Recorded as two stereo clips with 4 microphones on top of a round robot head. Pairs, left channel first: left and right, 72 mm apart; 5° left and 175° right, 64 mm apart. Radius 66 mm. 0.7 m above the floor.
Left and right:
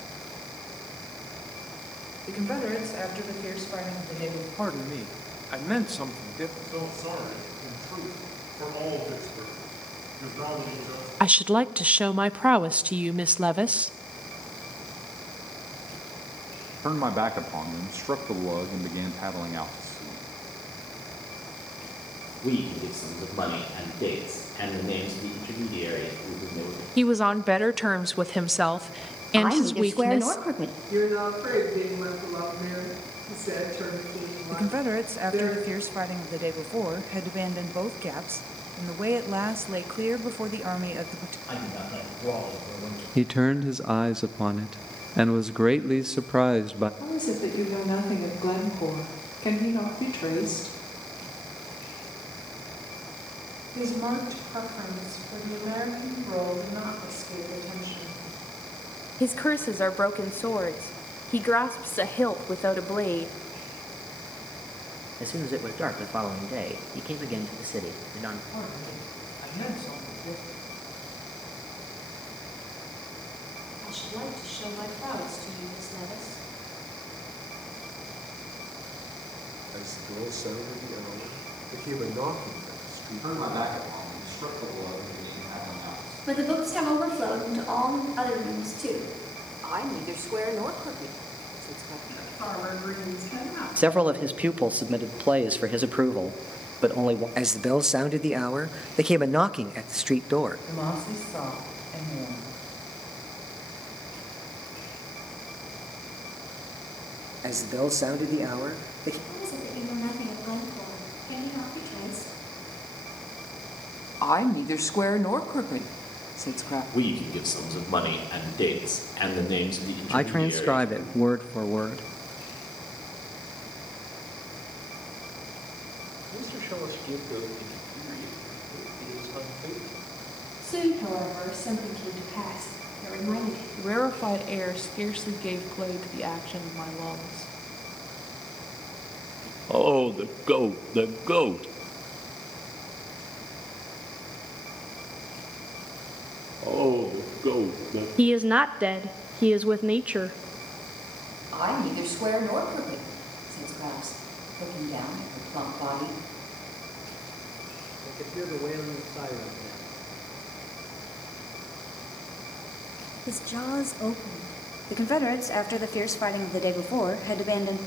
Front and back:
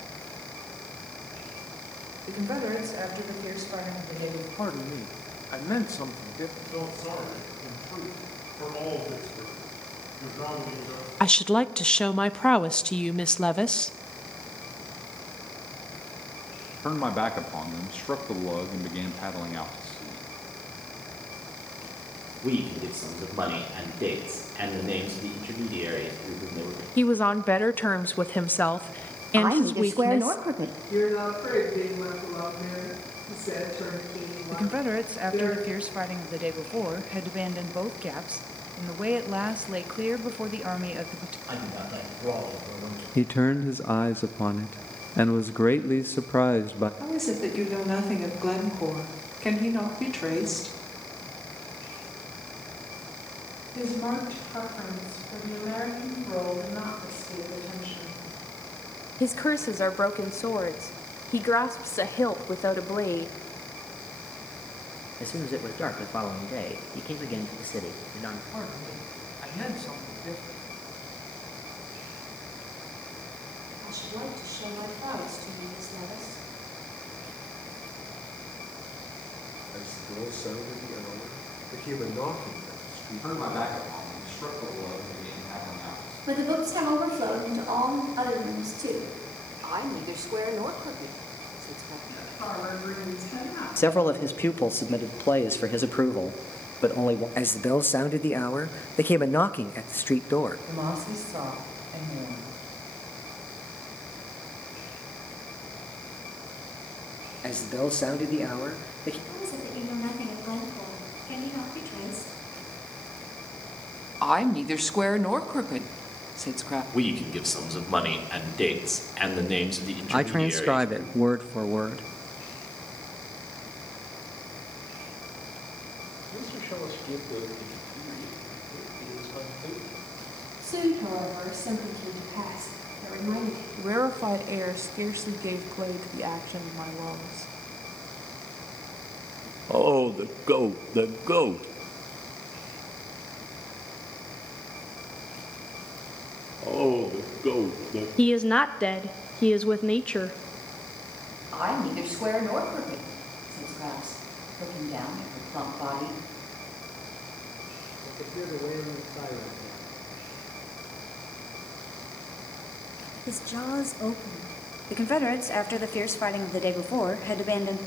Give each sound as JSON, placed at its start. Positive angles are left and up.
{"t": 2.3, "sound": "a woman speaking", "azimuth_deg": 170, "distance_m": 3.0}
{"t": 4.6, "sound": "a man speaking", "azimuth_deg": 0, "distance_m": 1.5}
{"t": 6.6, "sound": "a man speaking", "azimuth_deg": -45, "distance_m": 7.5}
{"t": 11.2, "sound": "a woman speaking", "azimuth_deg": -45, "distance_m": 0.6}
{"t": 16.8, "sound": "a man speaking", "azimuth_deg": -60, "distance_m": 0.9}
{"t": 22.4, "sound": "a man speaking", "azimuth_deg": 135, "distance_m": 2.0}
{"t": 27.0, "sound": "a woman speaking", "azimuth_deg": -5, "distance_m": 0.7}
{"t": 29.4, "sound": "a woman speaking", "azimuth_deg": -165, "distance_m": 0.8}
{"t": 30.9, "sound": "a woman speaking", "azimuth_deg": -40, "distance_m": 9.5}
{"t": 34.5, "sound": "a woman speaking", "azimuth_deg": -115, "distance_m": 1.0}
{"t": 41.5, "sound": "a man speaking", "azimuth_deg": 150, "distance_m": 3.5}
{"t": 43.1, "sound": "a man speaking", "azimuth_deg": -15, "distance_m": 0.6}
{"t": 47.0, "sound": "a woman speaking", "azimuth_deg": 90, "distance_m": 2.0}
{"t": 53.8, "sound": "a woman speaking", "azimuth_deg": -55, "distance_m": 6.0}
{"t": 59.2, "sound": "a woman speaking", "azimuth_deg": 35, "distance_m": 1.0}
{"t": 65.2, "sound": "a man speaking", "azimuth_deg": -35, "distance_m": 1.1}
{"t": 68.5, "sound": "a man speaking", "azimuth_deg": 85, "distance_m": 5.0}
{"t": 73.8, "sound": "a woman speaking", "azimuth_deg": 180, "distance_m": 7.5}
{"t": 79.7, "sound": "a man speaking", "azimuth_deg": -55, "distance_m": 3.5}
{"t": 83.2, "sound": "a man speaking", "azimuth_deg": -70, "distance_m": 7.5}
{"t": 86.3, "sound": "a woman speaking", "azimuth_deg": -175, "distance_m": 6.0}
{"t": 89.6, "sound": "a woman speaking", "azimuth_deg": -150, "distance_m": 1.9}
{"t": 92.1, "sound": "a woman speaking", "azimuth_deg": 35, "distance_m": 8.0}
{"t": 93.8, "sound": "a man speaking", "azimuth_deg": -25, "distance_m": 1.1}
{"t": 97.4, "sound": "a man speaking", "azimuth_deg": -15, "distance_m": 0.7}
{"t": 100.7, "sound": "a woman speaking", "azimuth_deg": 165, "distance_m": 4.0}
{"t": 107.4, "sound": "a man speaking", "azimuth_deg": -60, "distance_m": 1.5}
{"t": 109.3, "sound": "a woman speaking", "azimuth_deg": 50, "distance_m": 7.0}
{"t": 114.2, "sound": "a woman speaking", "azimuth_deg": 90, "distance_m": 1.1}
{"t": 116.9, "sound": "a man speaking", "azimuth_deg": 90, "distance_m": 2.5}
{"t": 120.1, "sound": "a man speaking", "azimuth_deg": 130, "distance_m": 0.6}
{"t": 126.3, "sound": "a man speaking", "azimuth_deg": -40, "distance_m": 3.0}
{"t": 130.6, "sound": "a woman speaking", "azimuth_deg": 175, "distance_m": 7.0}
{"t": 133.8, "sound": "a woman speaking", "azimuth_deg": 170, "distance_m": 1.3}
{"t": 139.7, "sound": "a man speaking", "azimuth_deg": -160, "distance_m": 0.6}
{"t": 146.6, "sound": "a man speaking", "azimuth_deg": -80, "distance_m": 1.3}
{"t": 148.2, "sound": "a woman speaking", "azimuth_deg": -40, "distance_m": 0.6}
{"t": 151.5, "sound": "a woman speaking", "azimuth_deg": -100, "distance_m": 4.5}
{"t": 158.0, "sound": "a man speaking", "azimuth_deg": -10, "distance_m": 2.0}
{"t": 163.3, "sound": "a woman speaking", "azimuth_deg": 40, "distance_m": 1.5}
{"t": 164.9, "sound": "a woman speaking", "azimuth_deg": 50, "distance_m": 1.3}